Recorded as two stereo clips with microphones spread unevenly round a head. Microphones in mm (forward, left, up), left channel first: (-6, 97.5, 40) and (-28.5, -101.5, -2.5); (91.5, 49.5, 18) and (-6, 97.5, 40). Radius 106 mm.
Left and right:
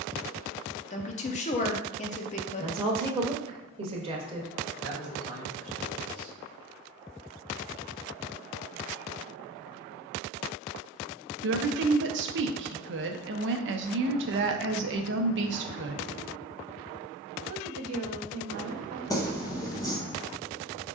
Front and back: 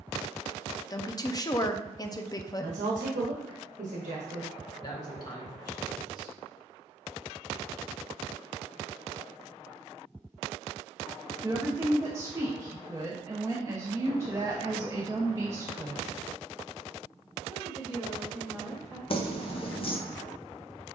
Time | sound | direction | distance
0.9 | a woman speaking | 20° left | 0.6 m
2.6 | a woman speaking | 160° right | 0.8 m
4.8 | a man speaking | 25° left | 1.8 m
11.4 | a woman speaking | 135° right | 0.6 m
17.5 | a woman speaking | 100° right | 0.9 m
19.1 | keys jangling | 15° left | 0.8 m